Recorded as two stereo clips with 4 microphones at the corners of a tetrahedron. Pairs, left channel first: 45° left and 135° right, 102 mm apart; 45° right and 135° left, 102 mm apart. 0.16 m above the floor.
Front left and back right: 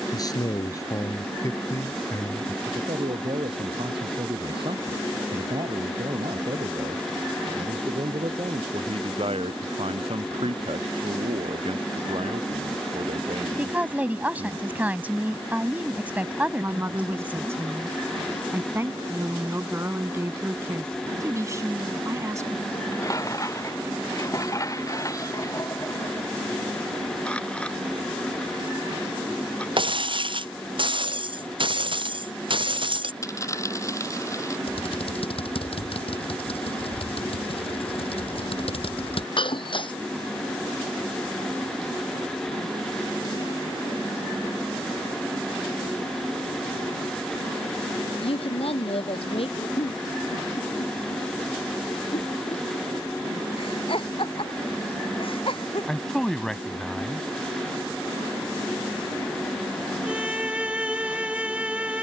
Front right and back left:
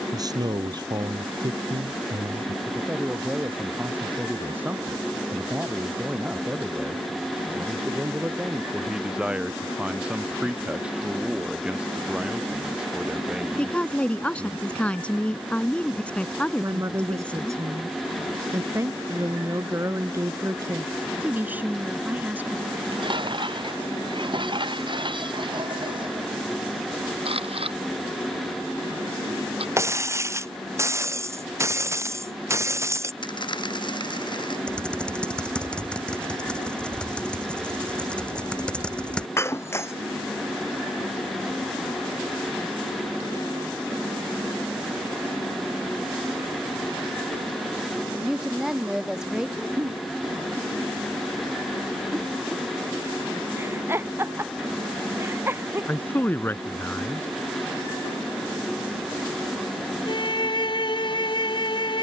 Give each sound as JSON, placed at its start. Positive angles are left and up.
{"t": 0.1, "sound": "a man speaking", "azimuth_deg": 90}
{"t": 2.6, "sound": "a man speaking", "azimuth_deg": -155}
{"t": 8.7, "sound": "a man speaking", "azimuth_deg": -145}
{"t": 13.6, "sound": "a woman speaking", "azimuth_deg": -95}
{"t": 16.6, "sound": "a woman speaking", "azimuth_deg": 175}
{"t": 21.2, "sound": "a woman speaking", "azimuth_deg": -165}
{"t": 22.7, "sound": "dishes clattering", "azimuth_deg": 100}
{"t": 27.2, "sound": "a camera shutter", "azimuth_deg": 125}
{"t": 29.8, "sound": "breaking glass", "azimuth_deg": -165}
{"t": 33.2, "sound": "a dropped coin", "azimuth_deg": -10}
{"t": 34.7, "sound": "typing on a keyboard", "azimuth_deg": 35}
{"t": 39.4, "sound": "breaking glass", "azimuth_deg": 15}
{"t": 48.2, "sound": "a woman speaking", "azimuth_deg": 50}
{"t": 49.8, "sound": "a giggle", "azimuth_deg": 70}
{"t": 55.9, "sound": "a man speaking", "azimuth_deg": -30}
{"t": 60.1, "sound": "a violin", "azimuth_deg": -60}